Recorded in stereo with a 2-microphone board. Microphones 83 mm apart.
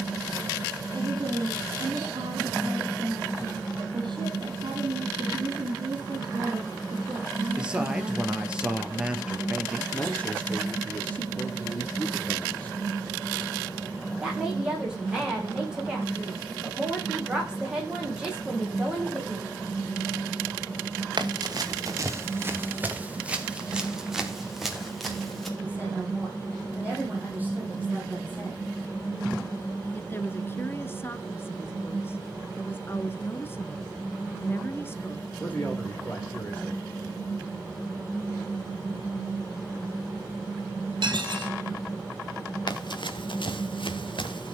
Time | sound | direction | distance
0.9 | a woman speaking | 60° right (ahead or behind) | 3.5 m
7.6 | a man speaking | 10° right (ahead or behind) | 2.5 m
9.9 | a man speaking | 15° left (ahead or behind) | 4 m
14.2 | a woman speaking | 10° right (ahead or behind) | 7 m
21.2 | running footsteps | 60° right (ahead or behind) | 2 m
25.6 | a woman speaking | 20° right (ahead or behind) | 5.5 m
29.9 | a woman speaking | 30° left (ahead or behind) | 1.2 m
35.4 | a man speaking | 15° left (ahead or behind) | 5 m
41.0 | dishes clattering | 65° right (ahead or behind) | 2.5 m
42.7 | running footsteps | 60° left (ahead or behind) | 1.7 m